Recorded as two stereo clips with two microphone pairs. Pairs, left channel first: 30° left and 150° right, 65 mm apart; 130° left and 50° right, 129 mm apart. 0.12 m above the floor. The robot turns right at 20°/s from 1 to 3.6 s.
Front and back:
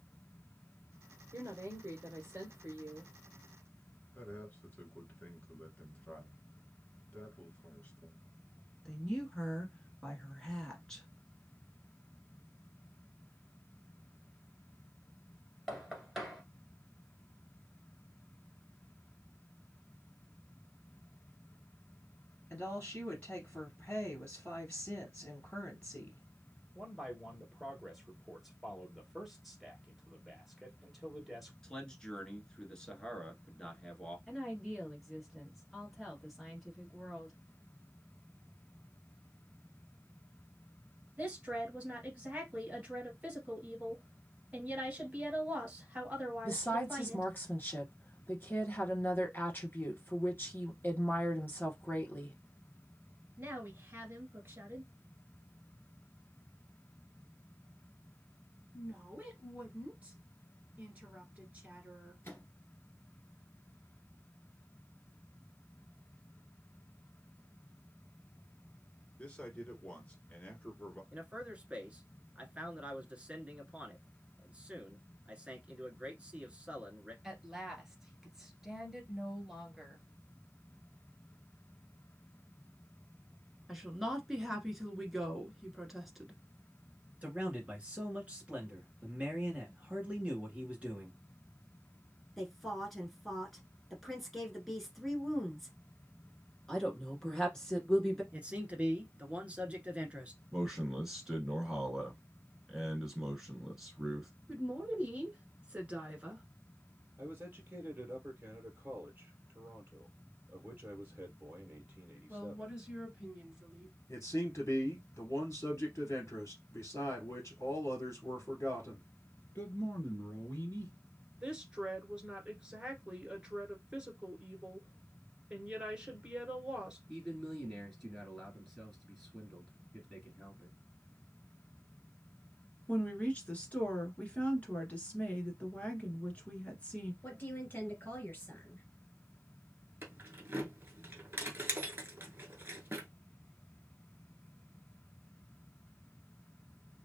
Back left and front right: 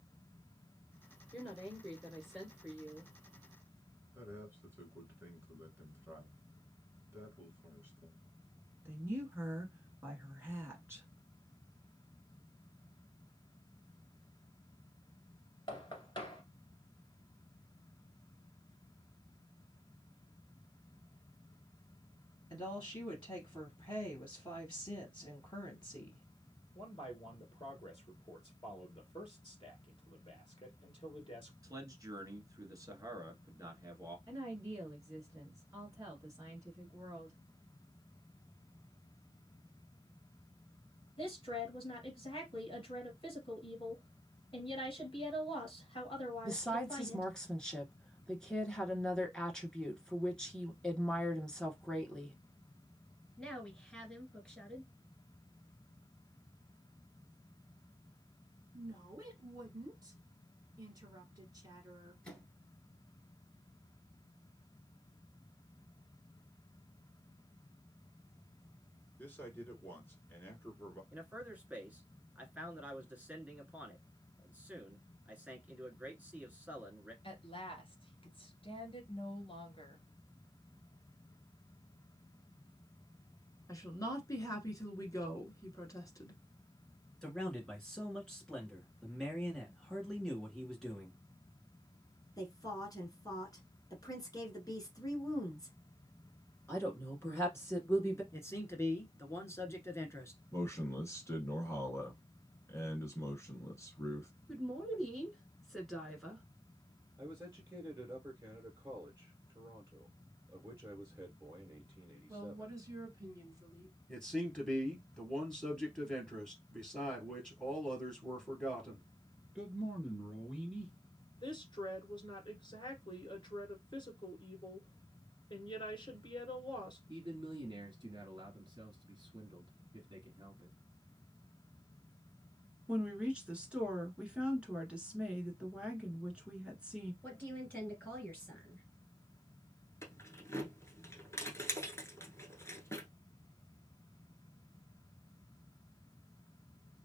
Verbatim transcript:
You're not angry that I sent for you. Perhaps it's a good thing to let them try. That will furnish them. They knew her by her hat. And all she would take for pay was five cents in currency. One by one, the progress reports followed the first stack into the basket until the desk's sledge journey through the Sahara could not have off. An ideal existence, I'll tell the scientific world. This dread was not exactly a dread of physical evil, and yet I should be at a loss how otherwise. Besides his marksmanship, the kid had another attribute for which he admired himself greatly. Now we have him, Hook shouted. No, it wouldn't, interrupted Chatterer. This I did at once, and after in a further space, I found that I was descending upon it, and soon I sank into a great sea of sullen red. At last, he could stand it no longer. I shall not be happy till we go, he protested. Surrounded by so much splendor, the marionette hardly knew what he was doing. They fought and fought. The prince gave the beast three wounds. I don't know, perhaps it will be... It seemed to be the one subject of interest. Motionless stood Norhala, and as motionless, Ruth. Good morning, said Diva. I was educated at Upper Canada College, Toronto, of which I was head boy in eighteen eighty-seven. Well, what is your opinion, Philippe? It seemed to be the one subject of interest, beside which all others were forgotten. Good morning, Rowena. This dread was not exactly a dread of physical evil, and yet I should be at a loss. Even millionaires do not allow themselves to be swindled, if they can help it. When we reached the store, we found to our dismay that the wagon which we had seen... What do you intend to call your son?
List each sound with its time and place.
1.3 s a woman speaking: 150° right, 1.4 m; by 3.1 s 115° right, 1.4 m
4.1 s a man speaking: straight ahead, 1.8 m
8.8 s a woman speaking: 30° right, 1.3 m
15.7 s knocking: 125° left, 1.6 m
22.5 s a woman speaking: 85° left, 1.6 m
26.8 s a man speaking: 130° left, 1.4 m
31.6 s a man speaking: 35° right, 1.1 m
34.3 s a woman speaking: 55° right, 1.2 m
41.2 s a woman speaking: 150° left, 1.9 m
46.4 s a woman speaking: 50° left, 1.3 m
53.4 s a woman speaking: 145° right, 1.4 m
58.7 s a woman speaking: 90° right, 1.8 m
62.2 s a microwave: 55° left, 1.8 m
69.2 s a man speaking: 75° left, 1.6 m
71.1 s a man speaking: 110° right, 1.2 m
77.2 s a woman speaking: 130° left, 1.4 m
83.7 s a woman speaking: 130° left, 1.2 m
87.2 s a man speaking: 150° right, 1.7 m
92.4 s a woman speaking: 120° left, 1.4 m
96.7 s a woman speaking: 100° left, 1.6 m
98.3 s a man speaking: 170° left, 1.1 m
100.5 s a man speaking: 140° left, 1.1 m
104.5 s a woman speaking: 135° right, 1.4 m
107.2 s a man speaking: 105° right, 1.4 m
112.3 s a woman speaking: 85° right, 1.8 m
114.1 s a man speaking: 55° left, 1.6 m
119.5 s a man speaking: 40° left, 1.3 m
121.4 s a woman speaking: 145° left, 1.4 m
127.1 s a man speaking: 50° right, 2.0 m
132.9 s a woman speaking: 20° left, 1.5 m
137.2 s a woman speaking: 65° left, 2 m
140.0 s keys jangling: 170° right, 0.9 m